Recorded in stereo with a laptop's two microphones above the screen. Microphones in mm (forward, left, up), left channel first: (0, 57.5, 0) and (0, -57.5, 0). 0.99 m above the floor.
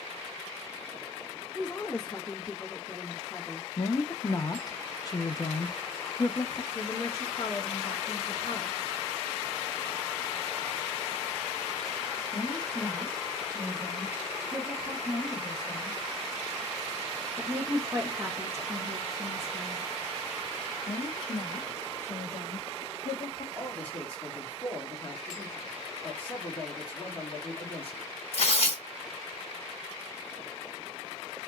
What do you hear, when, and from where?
1.5 s a woman speaking: 35° left (ahead or behind), 0.9 m
3.8 s a woman speaking: 30° left (ahead or behind), 0.6 m
6.7 s a woman speaking: 45° left (ahead or behind), 1.4 m
12.3 s a woman speaking: centre (ahead or behind), 1.8 m
17.4 s a woman speaking: 20° right (ahead or behind), 0.8 m
20.9 s a woman speaking: 75° left (ahead or behind), 1.0 m
23.6 s a man speaking: 15° left (ahead or behind), 1.6 m
28.3 s tearing paper: 55° left (ahead or behind), 1.1 m